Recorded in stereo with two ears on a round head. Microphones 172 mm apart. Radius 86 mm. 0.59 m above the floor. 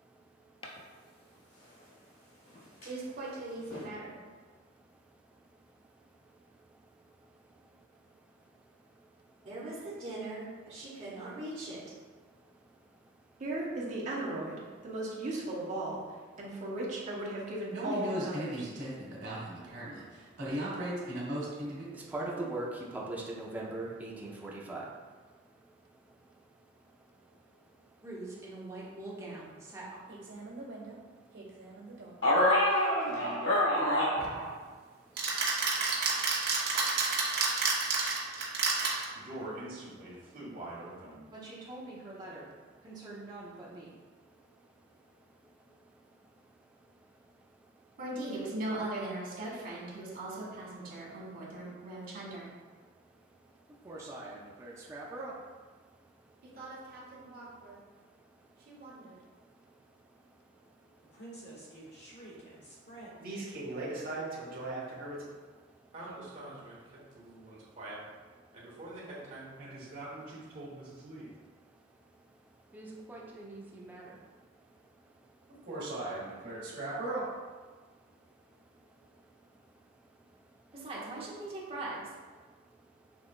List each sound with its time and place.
0.6 s footsteps: 30° left (ahead or behind), 0.6 m; by 3.9 s 80° left, 4 m
2.9 s a woman speaking: 55° right (ahead or behind), 1.4 m
9.4 s a woman speaking: 35° right (ahead or behind), 1.3 m
13.4 s a woman speaking: 40° right (ahead or behind), 1.1 m
17.7 s a man speaking: 60° right (ahead or behind), 1.9 m
21.9 s a man speaking: 10° right (ahead or behind), 0.7 m
28.0 s a woman speaking: 15° right (ahead or behind), 1.1 m
30.1 s a woman speaking: 65° right (ahead or behind), 1.8 m
32.2 s a dog barking: 65° left (ahead or behind), 1.5 m
34.2 s ticking: 55° right (ahead or behind), 1.4 m
39.1 s a man speaking: 50° right (ahead or behind), 1.7 m
41.3 s a woman speaking: 20° right (ahead or behind), 0.8 m
48.0 s a woman speaking: 45° right (ahead or behind), 1.6 m
53.7 s a man speaking: 15° right (ahead or behind), 0.6 m
56.4 s a woman speaking: 50° right (ahead or behind), 1.6 m
61.0 s a woman speaking: 60° left (ahead or behind), 1.7 m
63.2 s a man speaking: 50° right (ahead or behind), 1.4 m
65.9 s a man speaking: 40° right (ahead or behind), 1.6 m
69.6 s a man speaking: 50° right (ahead or behind), 1.1 m
72.7 s a woman speaking: 10° right (ahead or behind), 0.7 m
75.5 s a man speaking: 50° right (ahead or behind), 2.0 m
80.7 s a woman speaking: 30° right (ahead or behind), 1.1 m